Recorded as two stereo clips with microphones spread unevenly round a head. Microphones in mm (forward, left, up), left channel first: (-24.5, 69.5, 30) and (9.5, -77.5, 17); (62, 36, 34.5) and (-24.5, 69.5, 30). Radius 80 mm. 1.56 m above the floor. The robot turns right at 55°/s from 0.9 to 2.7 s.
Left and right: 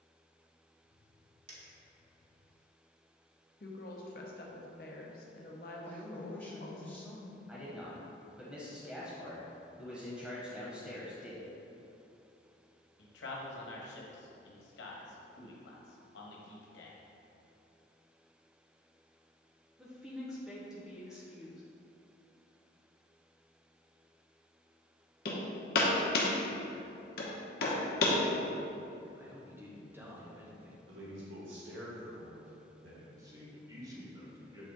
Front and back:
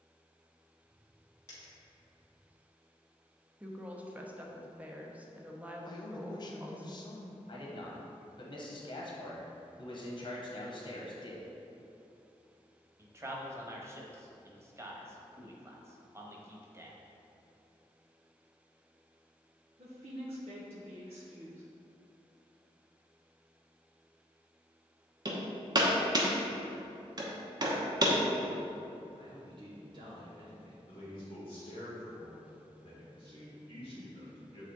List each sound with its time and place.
1.5 s a dropped coin: 50° right, 1.2 m; by 1.7 s 35° right, 1.2 m
3.6 s a woman speaking: 85° left, 0.8 m
5.8 s a man speaking: 25° left, 0.6 m
7.5 s a man speaking: 10° left, 1.0 m
13.0 s a man speaking: 100° left, 1.2 m
19.8 s a woman speaking: 165° right, 0.8 m
25.2 s hammering: 115° left, 1.0 m
29.1 s a man speaking: 150° right, 1.2 m
30.9 s a man speaking: 75° right, 1.6 m
33.1 s a man speaking: 145° right, 1.7 m